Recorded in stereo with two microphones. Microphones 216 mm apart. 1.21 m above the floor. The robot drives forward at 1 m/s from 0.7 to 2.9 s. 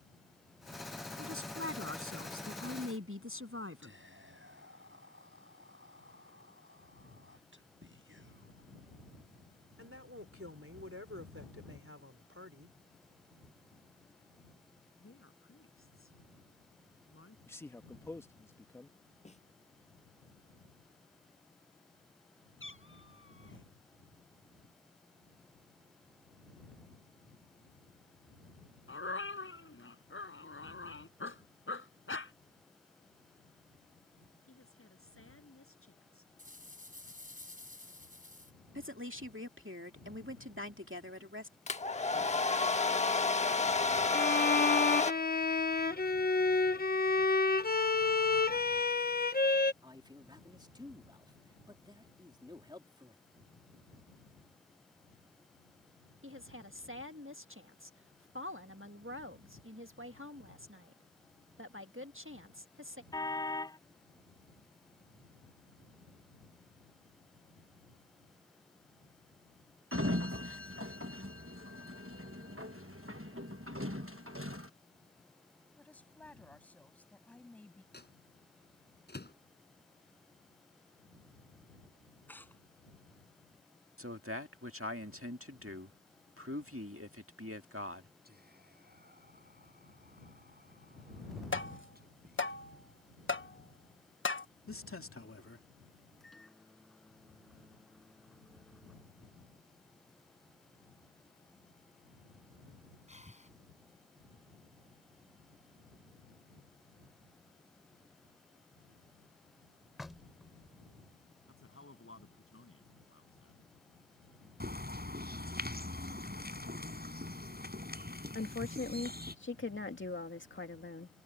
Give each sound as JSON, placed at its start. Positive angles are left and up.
{"t": 1.2, "sound": "a woman speaking", "side_deg": -85}
{"t": 3.8, "sound": "whispering", "side_deg": -65}
{"t": 9.8, "sound": "a woman speaking", "side_deg": -85}
{"t": 15.0, "sound": "a woman speaking", "side_deg": 80}
{"t": 17.5, "sound": "a man speaking", "side_deg": 10}
{"t": 19.2, "sound": "a snare drum", "side_deg": 30}
{"t": 22.6, "sound": "a cat meowing", "side_deg": 65}
{"t": 28.9, "sound": "a dog barking", "side_deg": 70}
{"t": 34.5, "sound": "a woman speaking", "side_deg": 85}
{"t": 36.4, "sound": "a rattle", "side_deg": -40}
{"t": 38.8, "sound": "a woman speaking", "side_deg": -65}
{"t": 41.7, "sound": "a hair dryer", "side_deg": 30}
{"t": 44.1, "sound": "a violin", "side_deg": 45}
{"t": 49.8, "sound": "a man speaking", "side_deg": -20}
{"t": 56.2, "sound": "a woman speaking", "side_deg": -70}
{"t": 63.1, "sound": "a car horn", "side_deg": 20}
{"t": 69.9, "sound": "a sliding door", "side_deg": -80}
{"t": 75.8, "sound": "a woman speaking", "side_deg": 5}
{"t": 77.9, "sound": "a microwave", "side_deg": 50}
{"t": 82.3, "sound": "tearing paper", "side_deg": 10}
{"t": 84.0, "sound": "a man speaking", "side_deg": -85}
{"t": 88.2, "sound": "whispering", "side_deg": -45}
{"t": 91.5, "sound": "tapping", "side_deg": 65}
{"t": 94.7, "sound": "a man speaking", "side_deg": 85}
{"t": 96.2, "sound": "a microwave", "side_deg": 0}
{"t": 103.1, "sound": "breathing", "side_deg": -30}
{"t": 110.0, "sound": "knocking", "side_deg": 0}
{"t": 111.5, "sound": "a man speaking", "side_deg": 80}
{"t": 114.6, "sound": "a bird", "side_deg": -45}
{"t": 118.3, "sound": "a woman speaking", "side_deg": 65}